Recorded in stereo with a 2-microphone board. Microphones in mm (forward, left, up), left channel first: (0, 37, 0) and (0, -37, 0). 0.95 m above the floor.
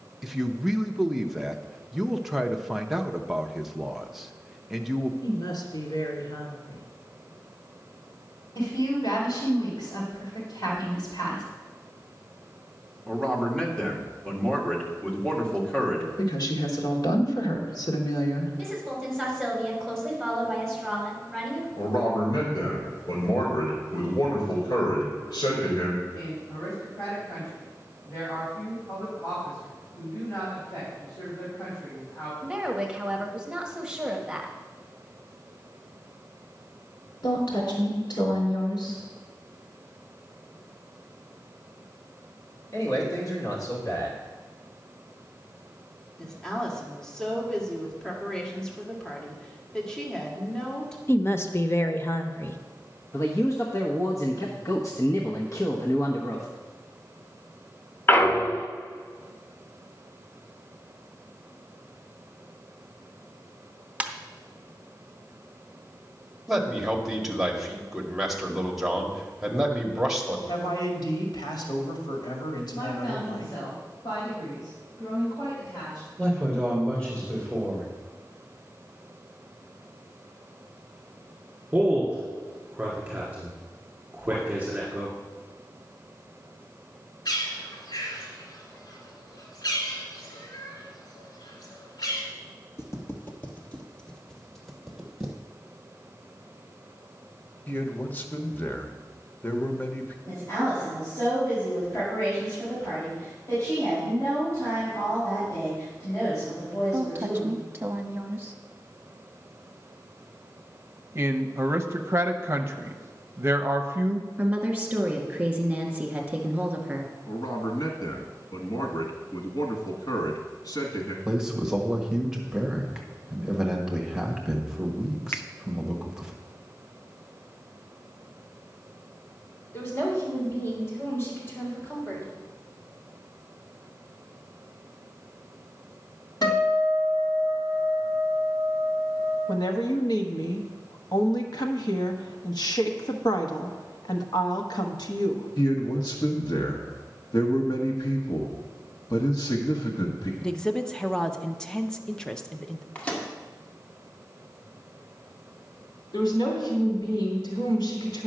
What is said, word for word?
If you really believe that, you will try to find out about his laws, and you will... He must be very hungry. A few ravishing weeks of perfect happiness passed. A robber met them, but Margaret, with wonderful courage... Because she has it all done for her, said Amelia. Missus Bolton saw Sylvia, closely followed by Estralla, running... A robber met them, but Margaret, with wonderful courage, said to him... In aristocratic country, there are few public officers who do not affect to serve their country without... Merriwig, however, was not so sure of that. Don't touch me till I'm yours. Anyway, things are not so bad. Miss Allison was so busy with preparations for the party that she had no... He must be very hungry. Well, they used up their wards and kept goats to nibble and kill the new undergrowth. Let me help thee to thy feet, good Master Little John, and let me brush them. Have I indeed passed over forever into my life? I found myself, by degrees, growing quite attached. Life went on much as before. Hold, cried the captain, quick as an echo. He had once been there. There were many people. Miss Allison was so busy with preparations for the party that she had no time all that day to notice what the boys Don't were touch doing. Me till I'm yours. In aristocratic country, there are few... Her mother's story of crazy Nancy had taken hold of her. A robber met them, but Margaret, with wonderful courage, said to him... The place was all a huge barrack, and evidently had been for weeks from the look of the... There was no human being to whom she could turn for comfort. Whenever you need me, only come here and shake the bridle, and I'll come to you. He had once been there. There were many people, but insignificant people. It exhibits Herod's intense interest in the... In there was no human being to whom she could turn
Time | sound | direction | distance
0.2 | a man speaking | 5° right (ahead or behind) | 0.7 m
5.2 | a woman speaking | 70° left (ahead or behind) | 2.5 m
8.6 | a woman speaking | 75° left (ahead or behind) | 4 m
13.1 | a man speaking | 15° left (ahead or behind) | 2.0 m
16.2 | a woman speaking | 65° left (ahead or behind) | 1.7 m
18.6 | a woman speaking | 5° left (ahead or behind) | 4 m
21.8 | a man speaking | 75° left (ahead or behind) | 3.5 m
26.1 | a man speaking | 25° left (ahead or behind) | 4.5 m
32.4 | a woman speaking | 10° right (ahead or behind) | 1.4 m
37.2 | a woman speaking | 75° left (ahead or behind) | 3.5 m
42.7 | a man speaking | 55° left (ahead or behind) | 2.5 m
46.2 | a woman speaking | 10° left (ahead or behind) | 1.8 m
51.1 | a woman speaking | 35° left (ahead or behind) | 0.8 m
53.1 | a man speaking | 45° left (ahead or behind) | 1.2 m
58.1 | a clunk | 30° left (ahead or behind) | 1.0 m
64.0 | a ringtone | 20° right (ahead or behind) | 0.8 m
66.5 | a man speaking | 5° right (ahead or behind) | 1.7 m
70.5 | a man speaking | 75° left (ahead or behind) | 2.5 m
72.7 | a woman speaking | 45° left (ahead or behind) | 4 m
76.2 | a man speaking | 15° left (ahead or behind) | 3 m
81.7 | a man speaking | 15° right (ahead or behind) | 2.5 m
87.2 | a bird | 65° left (ahead or behind) | 2.5 m
92.8 | footsteps | 40° left (ahead or behind) | 1.5 m
97.7 | a man speaking | 25° left (ahead or behind) | 1.0 m
100.3 | a woman speaking | 35° left (ahead or behind) | 5.5 m
106.9 | a woman speaking | 30° right (ahead or behind) | 1.1 m
111.2 | a man speaking | 35° right (ahead or behind) | 0.9 m
114.4 | a woman speaking | 20° right (ahead or behind) | 1.9 m
117.3 | a man speaking | 60° left (ahead or behind) | 1.9 m
121.2 | a man speaking | 10° right (ahead or behind) | 1.5 m
125.3 | a finger snap | 25° left (ahead or behind) | 0.5 m
129.7 | a woman speaking | 35° left (ahead or behind) | 3.5 m
136.4 | a guitar | 70° left (ahead or behind) | 3.5 m
139.5 | a woman speaking | 65° left (ahead or behind) | 1.1 m
145.6 | a man speaking | 65° left (ahead or behind) | 1.2 m
150.4 | a woman speaking | 10° left (ahead or behind) | 0.8 m
152.9 | a microwave | 20° left (ahead or behind) | 1.7 m
156.1 | a woman speaking | 80° left | 3 m